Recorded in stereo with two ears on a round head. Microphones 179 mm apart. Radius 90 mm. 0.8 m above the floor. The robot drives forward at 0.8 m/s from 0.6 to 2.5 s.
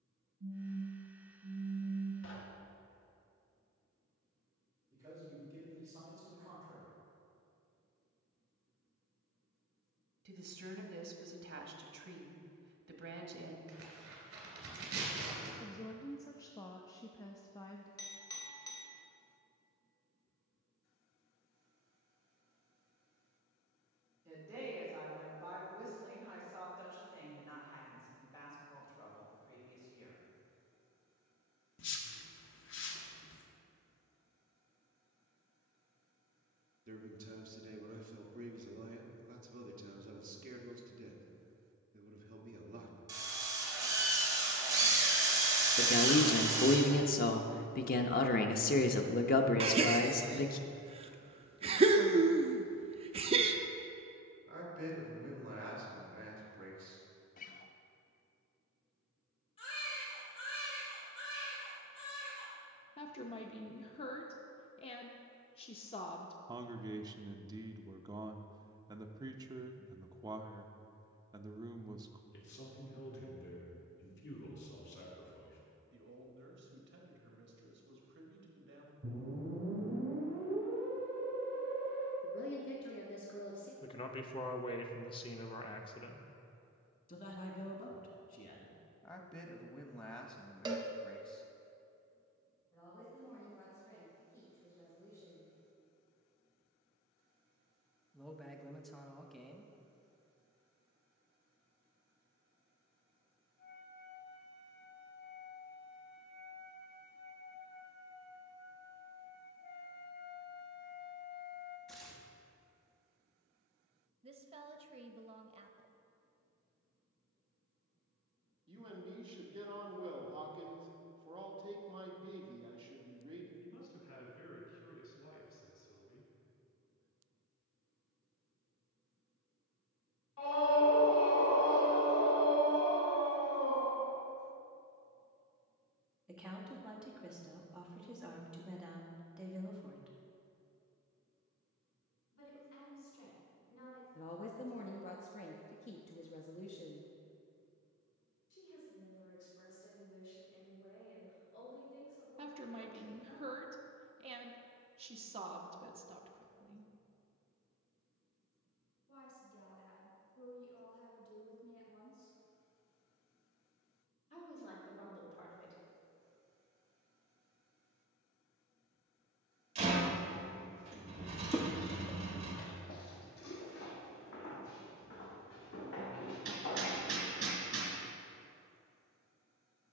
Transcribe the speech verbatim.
because you give me something to the contrary. To the stern of this was attached a tree. The branch end. Absorbed in such thought, she passed five days. Today, as I went by whistling, I saw such a thing had not happened since the basketball trouble the previous year. There have been times today when I felt brave as a lion, and lots of other times I was scared most to death. They would have helped me a lot. The Galician, believing it so, began uttering a series of lugubrious cries. The I beg of you my ass in advance, pricks. After my being hurt, and she sobbed. Congregation indeed were gone, and the preacher and the choir, and the room was cold. Yet something held him there in futile self-sacrifice. The old nurse who tended her mistress was privy to the damp. The brilliant victory of this girl of six. We could not be far away from the scene of our accident. To that I go about, she added. I bid of a whim lass in advance, pricks. But always the morning brought strength to keep to his resolution. Low bag limits on all game. This fellow tree belong apple. You and me should get on well, Hawkins, for I'll take my davy I should be rid. He must have had a very curious life, said Sylvie. The Count of Monte Cristo offered his arm to Madame de Villefort. But it was Adam's strength, not its... But always the morning brought strength to keep to his resolution. She has never expressed any wish in any way, and only thinks of what... After my being hurt, and she sobbed, but stopped quickly. Why, s'gad, will ye all have ado with me at once? I always liked the rumble part of it.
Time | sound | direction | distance
0.4 | a phone buzzing | 60° right (ahead or behind) | 1.4 m
2.2 | knocking | 70° left (ahead or behind) | 1.3 m
4.9 | a man speaking | 20° right (ahead or behind) | 3.5 m
10.2 | a woman speaking | 60° right (ahead or behind) | 1.3 m
13.7 | tearing paper | 85° right | 2.5 m
15.6 | a woman speaking | 15° left (ahead or behind) | 0.5 m
18.0 | a clink | 20° left (ahead or behind) | 1.4 m
24.2 | a woman speaking | 15° right (ahead or behind) | 2.5 m
26.8 | a woman speaking | 20° left (ahead or behind) | 3 m
31.8 | a whoosh | 65° left (ahead or behind) | 1.0 m
36.9 | a man speaking | 45° right (ahead or behind) | 1.3 m
43.1 | a drill | 20° right (ahead or behind) | 1.9 m
45.8 | a man speaking | 45° left (ahead or behind) | 0.6 m
49.6 | a gasp | 30° right (ahead or behind) | 0.6 m
54.5 | a man speaking | 50° right (ahead or behind) | 3 m
57.4 | a guitar | 40° left (ahead or behind) | 0.5 m
59.6 | a baby crying | 30° left (ahead or behind) | 3 m
63.0 | a woman speaking | 30° left (ahead or behind) | 0.5 m
66.5 | a man speaking | 20° right (ahead or behind) | 0.5 m
72.3 | a man speaking | 60° left (ahead or behind) | 2 m
75.9 | a man speaking | 65° right (ahead or behind) | 1.4 m
79.0 | a whoosh | 70° right (ahead or behind) | 3 m
82.2 | a woman speaking | 60° left (ahead or behind) | 1.1 m
83.8 | a man speaking | 25° left (ahead or behind) | 0.6 m
87.1 | a man speaking | 40° left (ahead or behind) | 1.4 m
89.0 | a man speaking | 20° left (ahead or behind) | 0.7 m
90.7 | a cowbell | 20° right (ahead or behind) | 0.8 m
92.7 | a woman speaking | 15° left (ahead or behind) | 3 m
98.1 | a man speaking | centre (ahead or behind) | 0.7 m
103.6 | a flute | 45° left (ahead or behind) | 2.5 m
109.6 | a flute | 50° left (ahead or behind) | 0.8 m
111.9 | tearing paper | centre (ahead or behind) | 1.4 m
114.2 | a woman speaking | 30° right (ahead or behind) | 0.7 m
118.7 | a man speaking | 25° right (ahead or behind) | 1.5 m
123.6 | a man speaking | 70° left (ahead or behind) | 2.5 m
130.4 | a scream | 85° left | 2.5 m
136.3 | a woman speaking | 5° right (ahead or behind) | 1.7 m
142.3 | a woman speaking | 70° left (ahead or behind) | 3.5 m
144.2 | a woman speaking | 35° left (ahead or behind) | 0.6 m
148.5 | a woman speaking | 60° left (ahead or behind) | 2.5 m
152.4 | a woman speaking | 30° right (ahead or behind) | 0.9 m
159.1 | a woman speaking | 65° left (ahead or behind) | 3 m
164.3 | a woman speaking | 35° left (ahead or behind) | 2.5 m
169.8 | a rattle | 35° right (ahead or behind) | 1.6 m
171.5 | footsteps | 20° left (ahead or behind) | 1.2 m
176.4 | hammering | 75° right (ahead or behind) | 3 m